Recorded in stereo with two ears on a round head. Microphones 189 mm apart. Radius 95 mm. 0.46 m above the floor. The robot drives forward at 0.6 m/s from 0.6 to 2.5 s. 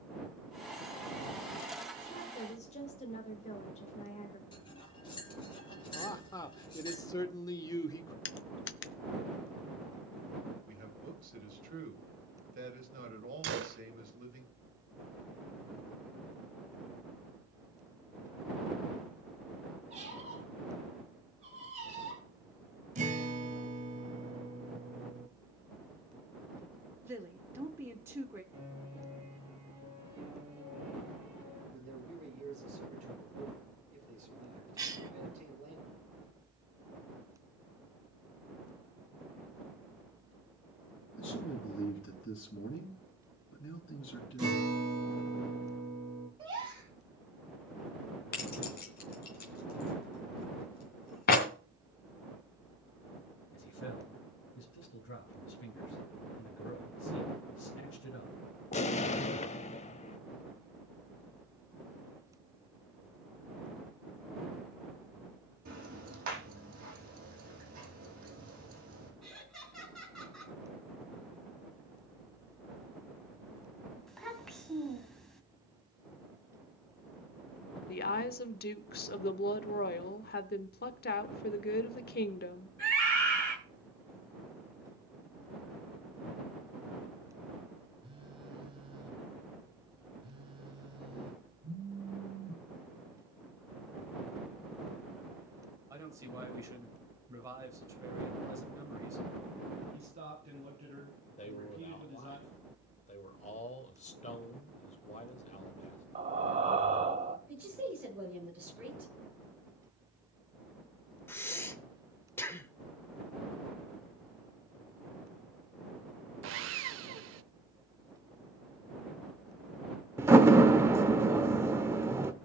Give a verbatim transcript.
It is just another village of Niagara. Ah, it is certainly you. He... We have books, it is true. But that is not at all the same as living. Lily, don't be in too great... In their weary years of supercharged work, if they survived, they might obtain land. I shouldn't have believed it this morning, but now things are different. As he fell, his pistol dropped from his fingers, and the girl, seeing it, snatched it up. The eyes of dukes of the blood royal have been plucked out for the good of the kingdom. I don't see why we should revive such very unpleasant memories. He stopped and looked at her. They were repeated with his eyes. They were all of stone as white as alabaster. Did you say he said William the Discreet?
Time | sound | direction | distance
2.0 | a woman speaking | 30° left (ahead or behind) | 1.8 m
4.5 | cutlery clinking | 20° left (ahead or behind) | 4 m
6.0 | a man speaking | 15° left (ahead or behind) | 0.9 m
8.2 | crushing | 60° left (ahead or behind) | 0.7 m
10.7 | a man speaking | 45° right (ahead or behind) | 2.5 m
13.4 | a gunshot | 60° right (ahead or behind) | 0.9 m
19.9 | a squeak | 35° right (ahead or behind) | 4.5 m
22.9 | a guitar | 40° right (ahead or behind) | 1.7 m
27.0 | a woman speaking | 15° right (ahead or behind) | 1.2 m
28.5 | a piano | 30° right (ahead or behind) | 9 m
31.7 | a man speaking | 35° right (ahead or behind) | 8 m
34.8 | a cough | 20° right (ahead or behind) | 1.1 m
41.2 | a man speaking | 65° left (ahead or behind) | 3.5 m
44.4 | a guitar | 20° right (ahead or behind) | 7.5 m
46.4 | a gasp | 20° right (ahead or behind) | 5 m
48.3 | keys jangling | 50° left (ahead or behind) | 3 m
53.5 | a man speaking | 65° left (ahead or behind) | 2.5 m
58.7 | an explosion | 35° left (ahead or behind) | 0.7 m
65.7 | ticking | 45° right (ahead or behind) | 6 m
69.2 | laughter | centre (ahead or behind) | 4.5 m
74.1 | a child speaking | centre (ahead or behind) | 2.5 m
77.9 | a woman speaking | 50° left (ahead or behind) | 1.0 m
82.8 | a scream | 45° right (ahead or behind) | 8 m
88.0 | a phone buzzing | 25° right (ahead or behind) | 2 m
91.6 | a phone buzzing | 65° right (ahead or behind) | 5 m
95.9 | a man speaking | 15° right (ahead or behind) | 2.5 m
99.9 | a man speaking | 35° right (ahead or behind) | 4 m
101.4 | a man speaking | 35° left (ahead or behind) | 1.9 m
106.2 | breathing | 35° right (ahead or behind) | 1.6 m
107.5 | a woman speaking | 10° right (ahead or behind) | 7 m
111.3 | breathing | 10° left (ahead or behind) | 0.9 m
116.4 | sawing | 65° right (ahead or behind) | 0.5 m
120.2 | a door slam | 15° right (ahead or behind) | 0.9 m